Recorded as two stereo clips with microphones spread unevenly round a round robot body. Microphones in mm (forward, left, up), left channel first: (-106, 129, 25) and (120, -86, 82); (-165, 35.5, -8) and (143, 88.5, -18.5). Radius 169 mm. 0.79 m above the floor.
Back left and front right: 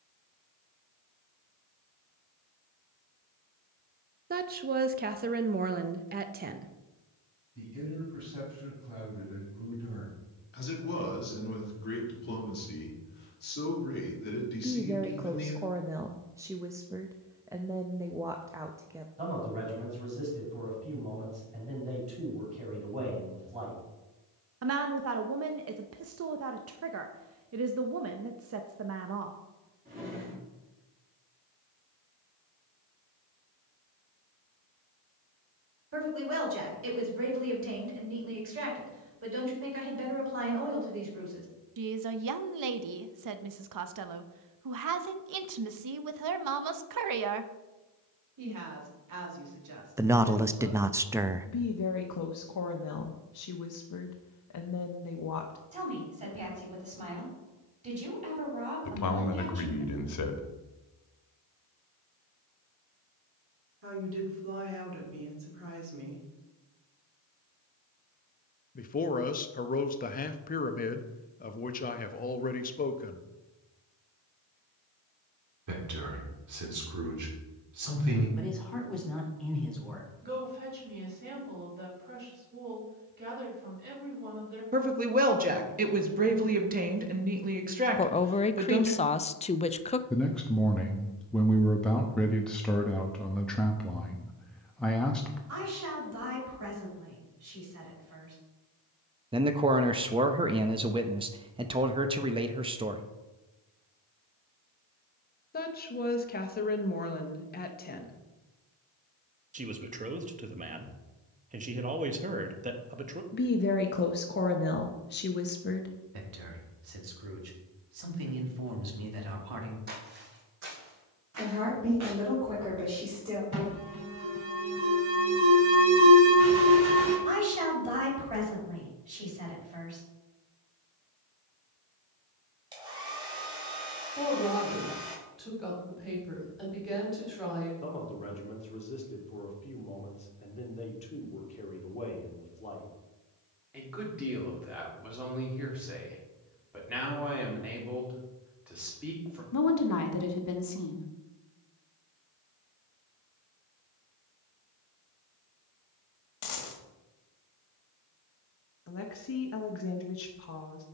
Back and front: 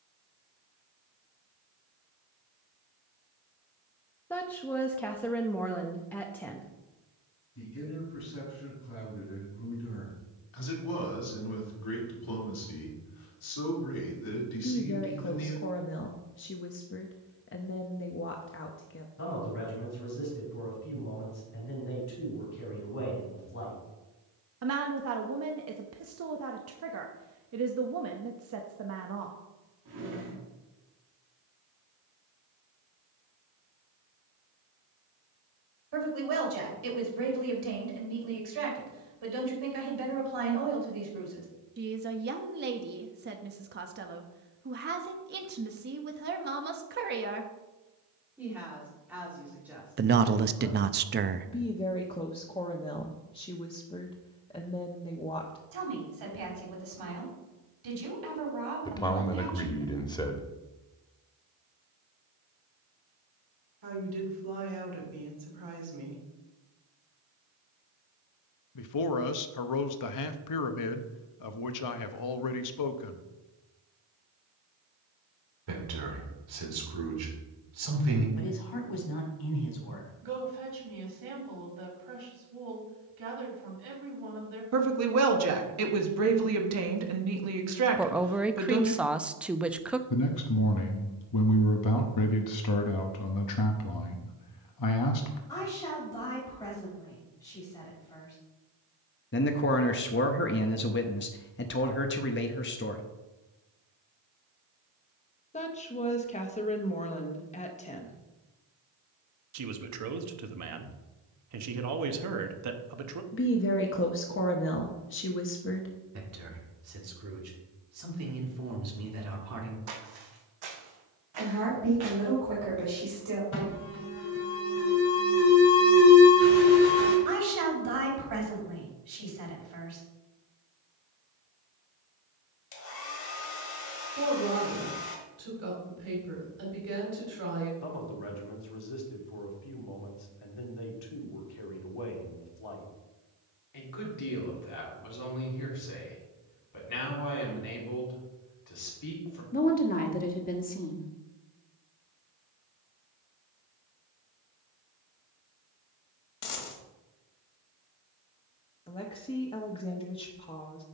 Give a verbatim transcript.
Such was Catherine Morland at ten. Be very close, Coronel, she whispered, and then they walked out together. A man without a woman is a pistol without a trigger. It is the woman that sets the man off. She is a young lady, said Missus Costello, who has an intimacy with her mamma's courier. The Nautilus did not stir. Be very close, Coronel, she whispered, and then they walked. The plowman agreed and said, "Before us arose the half pyramid of which I have already spoken." "Enter," said Scrooge. "Something—" But his heart was not in his work. "Perfectly well, Jack. It was bravely obtained and neatly extracted. Pour over a But cream don't you- sauce to which cook. The next morning, when we were about ready to start out on the trap line, I asked. "I shall die presently," she said at first. Then the coroner swore her in as a witness and told her to relate her story. Such was Catherine Morland at ten. She was betrothed to the man, and she had always heard that a betrothal. Be very close, Coronel, she whispered. Enter, said Scrooge. Something informs me that our parting. Her heart beat a little quicker, but she still. I shall die presently, she said at first. Poor Robin took up the paper and began to try. Some of the regiments resisted for a few moments, and then they too were carried away in flight. A good deal of that was only hearsay, but now I am enabled to speak from. No one denied that it had been seen. Alexei Alexandrovich paused.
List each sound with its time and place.
4.3 s a woman speaking: 90° right, 0.6 m
7.5 s a man speaking: 120° right, 5 m
10.5 s a man speaking: 170° right, 2.5 m
14.6 s a woman speaking: 130° right, 0.5 m
19.2 s a man speaking: 115° right, 5 m
24.6 s a woman speaking: 5° right, 0.7 m
29.9 s a drawer: 20° left, 4.5 m
35.9 s a woman speaking: 10° left, 3.5 m
41.8 s a woman speaking: 40° right, 0.8 m
48.4 s a woman speaking: 75° right, 2 m
50.0 s a man speaking: 45° left, 0.5 m
51.5 s a woman speaking: 115° left, 0.8 m
55.7 s a woman speaking: 25° left, 4 m
58.9 s a man speaking: 110° left, 1.4 m
63.8 s a woman speaking: 5° left, 3 m
68.8 s a man speaking: 175° right, 0.7 m
75.7 s a man speaking: 10° right, 3 m
78.4 s a man speaking: 135° right, 2 m
80.2 s a woman speaking: 20° left, 4.5 m
84.7 s a woman speaking: 25° left, 1.4 m
88.0 s a woman speaking: 90° left, 0.5 m
90.1 s a man speaking: 140° right, 0.7 m
95.5 s a woman speaking: 90° right, 3.5 m
99.3 s a man speaking: 120° right, 0.6 m
105.5 s a woman speaking: 130° left, 1.1 m
109.5 s a man speaking: 25° left, 1.1 m
113.3 s a woman speaking: 155° left, 0.8 m
116.1 s a man speaking: 35° right, 2 m
119.9 s footsteps: 15° left, 2.5 m; by 122.2 s 5° right, 4 m
121.4 s a woman speaking: 30° left, 3 m
123.5 s an alarm: 115° right, 5 m
127.2 s a woman speaking: 25° left, 3.5 m
132.7 s a hair dryer: 120° right, 1.4 m
134.2 s a woman speaking: 50° left, 2.5 m
137.8 s a man speaking: 155° right, 1.8 m
143.7 s a man speaking: 135° right, 2.5 m
149.5 s a woman speaking: 125° left, 1.3 m
156.4 s a dropped coin: 170° left, 1.6 m
158.9 s a woman speaking: 120° left, 1.0 m